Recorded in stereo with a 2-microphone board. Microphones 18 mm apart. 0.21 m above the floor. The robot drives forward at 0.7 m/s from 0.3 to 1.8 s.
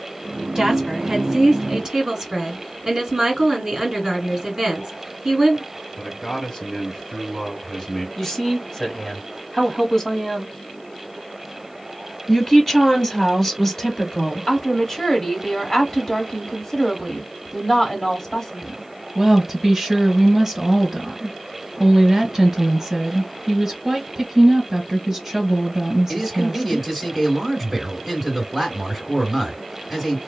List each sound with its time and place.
0.6 s a woman speaking: 35° right (ahead or behind), 1.5 m; by 5.7 s 30° right (ahead or behind), 1.7 m
6.0 s a man speaking: 15° left (ahead or behind), 1.8 m
8.2 s a man speaking: 25° left (ahead or behind), 1.1 m
12.3 s a woman speaking: 20° left (ahead or behind), 1.4 m
14.5 s a woman speaking: 20° left (ahead or behind), 1.4 m
19.1 s a woman speaking: 25° right (ahead or behind), 1.7 m
26.1 s a man speaking: 5° right (ahead or behind), 2 m